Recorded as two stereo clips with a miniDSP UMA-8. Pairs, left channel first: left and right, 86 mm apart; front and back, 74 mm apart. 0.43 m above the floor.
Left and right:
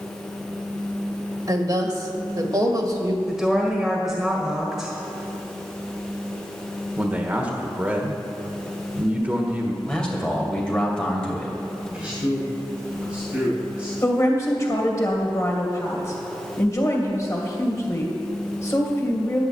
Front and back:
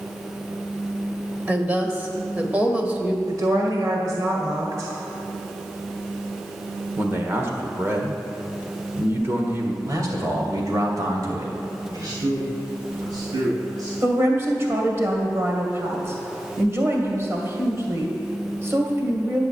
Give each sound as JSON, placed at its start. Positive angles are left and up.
{"t": 1.5, "sound": "a woman speaking", "azimuth_deg": -120, "distance_m": 1.7}
{"t": 3.3, "sound": "a woman speaking", "azimuth_deg": -175, "distance_m": 1.6}
{"t": 7.0, "sound": "a man speaking", "azimuth_deg": -155, "distance_m": 1.4}
{"t": 9.8, "sound": "a man speaking", "azimuth_deg": 165, "distance_m": 2.5}
{"t": 11.9, "sound": "a man speaking", "azimuth_deg": -165, "distance_m": 3.0}
{"t": 14.0, "sound": "a woman speaking", "azimuth_deg": 135, "distance_m": 2.5}